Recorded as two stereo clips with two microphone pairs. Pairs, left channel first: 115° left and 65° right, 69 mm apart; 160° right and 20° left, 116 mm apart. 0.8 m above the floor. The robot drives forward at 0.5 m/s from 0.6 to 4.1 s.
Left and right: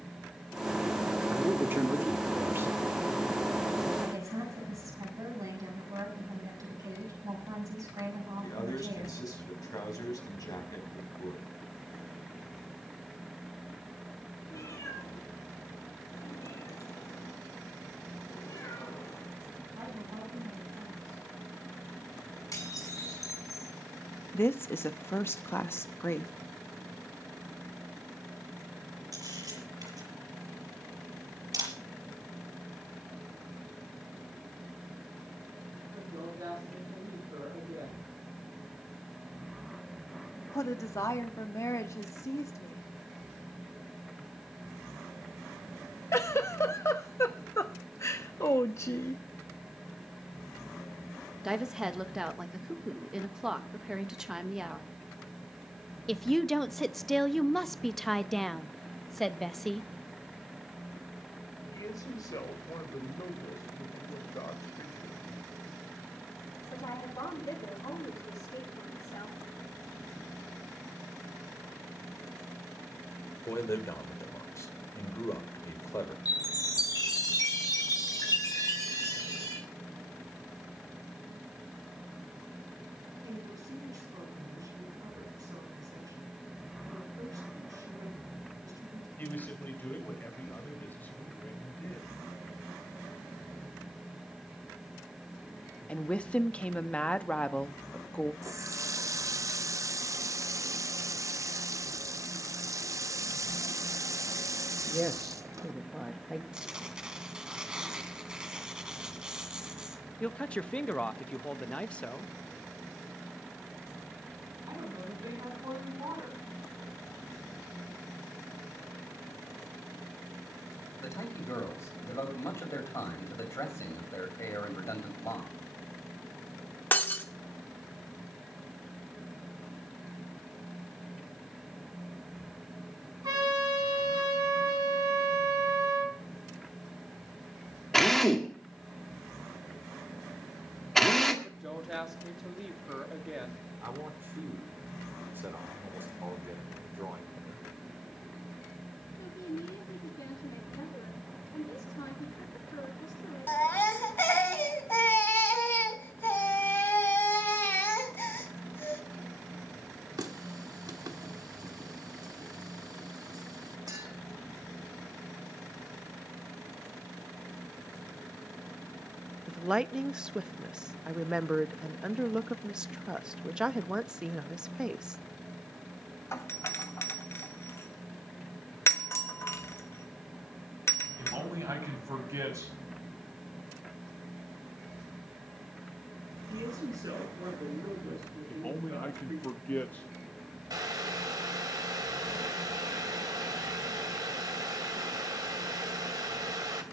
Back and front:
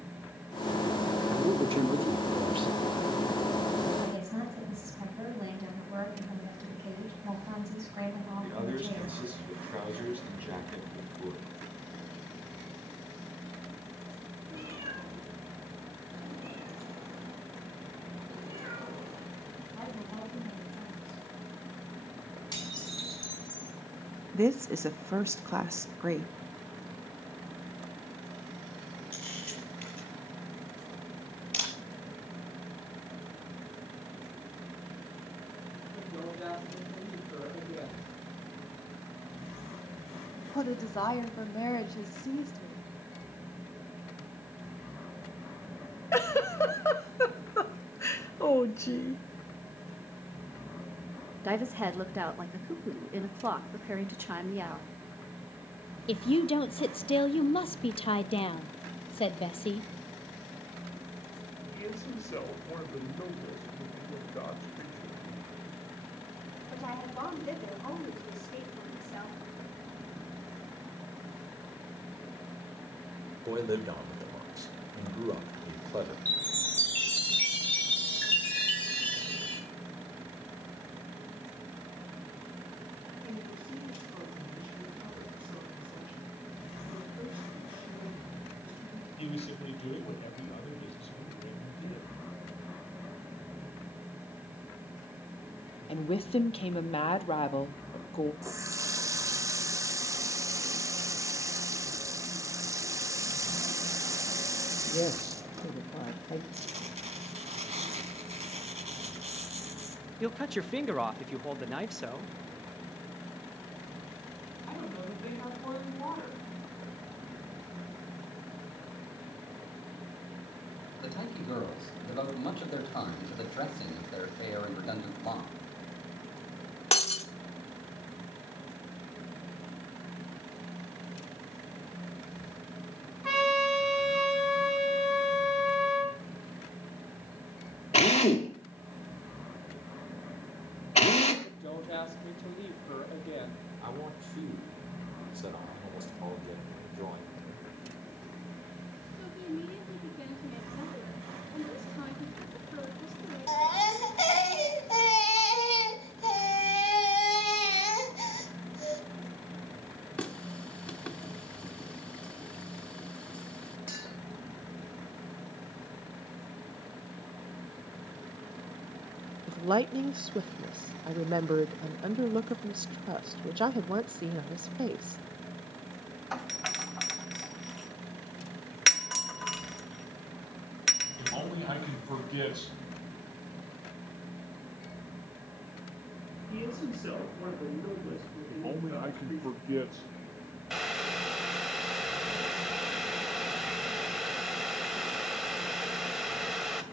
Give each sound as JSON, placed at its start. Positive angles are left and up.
{"t": 1.3, "sound": "a man speaking", "azimuth_deg": -10, "distance_m": 2.0}
{"t": 4.0, "sound": "a woman speaking", "azimuth_deg": -40, "distance_m": 7.5}
{"t": 8.4, "sound": "a man speaking", "azimuth_deg": 95, "distance_m": 5.0}
{"t": 14.5, "sound": "a cat meowing", "azimuth_deg": 85, "distance_m": 5.0}
{"t": 19.8, "sound": "a woman speaking", "azimuth_deg": -70, "distance_m": 7.0}
{"t": 22.5, "sound": "dishes clattering", "azimuth_deg": 150, "distance_m": 5.0}
{"t": 24.3, "sound": "a woman speaking", "azimuth_deg": 75, "distance_m": 0.9}
{"t": 29.1, "sound": "a camera shutter", "azimuth_deg": -80, "distance_m": 6.5}
{"t": 35.9, "sound": "a woman speaking", "azimuth_deg": -55, "distance_m": 7.0}
{"t": 40.5, "sound": "a woman speaking", "azimuth_deg": 150, "distance_m": 1.4}
{"t": 46.1, "sound": "a giggle", "azimuth_deg": 140, "distance_m": 1.0}
{"t": 51.4, "sound": "a woman speaking", "azimuth_deg": 0, "distance_m": 1.0}
{"t": 56.1, "sound": "a woman speaking", "azimuth_deg": -155, "distance_m": 0.6}
{"t": 61.7, "sound": "a man speaking", "azimuth_deg": 140, "distance_m": 3.0}
{"t": 66.7, "sound": "a woman speaking", "azimuth_deg": 115, "distance_m": 7.5}
{"t": 73.5, "sound": "a man speaking", "azimuth_deg": 75, "distance_m": 2.5}
{"t": 76.2, "sound": "a chime", "azimuth_deg": 125, "distance_m": 6.0}
{"t": 83.2, "sound": "a woman speaking", "azimuth_deg": -50, "distance_m": 9.0}
{"t": 89.2, "sound": "a man speaking", "azimuth_deg": 180, "distance_m": 3.5}
{"t": 95.9, "sound": "a woman speaking", "azimuth_deg": -175, "distance_m": 0.9}
{"t": 98.4, "sound": "a running tap", "azimuth_deg": -35, "distance_m": 0.5}
{"t": 104.9, "sound": "a woman speaking", "azimuth_deg": -150, "distance_m": 0.9}
{"t": 106.5, "sound": "tearing paper", "azimuth_deg": 15, "distance_m": 2.0}
{"t": 110.2, "sound": "a man speaking", "azimuth_deg": 85, "distance_m": 0.5}
{"t": 114.7, "sound": "a woman speaking", "azimuth_deg": -80, "distance_m": 8.0}
{"t": 121.0, "sound": "a man speaking", "azimuth_deg": 160, "distance_m": 4.0}
{"t": 126.9, "sound": "breaking glass", "azimuth_deg": 180, "distance_m": 1.1}
{"t": 133.2, "sound": "a trumpet", "azimuth_deg": -65, "distance_m": 5.0}
{"t": 137.9, "sound": "a drill", "azimuth_deg": -160, "distance_m": 1.8}
{"t": 141.4, "sound": "a woman speaking", "azimuth_deg": -145, "distance_m": 1.9}
{"t": 143.8, "sound": "a man speaking", "azimuth_deg": -10, "distance_m": 3.0}
{"t": 149.2, "sound": "a woman speaking", "azimuth_deg": 115, "distance_m": 7.5}
{"t": 153.5, "sound": "a baby crying", "azimuth_deg": 175, "distance_m": 1.4}
{"t": 160.2, "sound": "a running tap", "azimuth_deg": -75, "distance_m": 1.2}
{"t": 163.9, "sound": "a clink", "azimuth_deg": -50, "distance_m": 9.0}
{"t": 169.5, "sound": "a woman speaking", "azimuth_deg": 10, "distance_m": 0.5}
{"t": 176.3, "sound": "a doorbell", "azimuth_deg": 105, "distance_m": 1.0}
{"t": 181.2, "sound": "a man speaking", "azimuth_deg": -25, "distance_m": 5.5}
{"t": 186.5, "sound": "a man speaking", "azimuth_deg": -45, "distance_m": 9.5}
{"t": 188.5, "sound": "a man speaking", "azimuth_deg": 60, "distance_m": 0.6}
{"t": 190.7, "sound": "boiling", "azimuth_deg": -65, "distance_m": 2.0}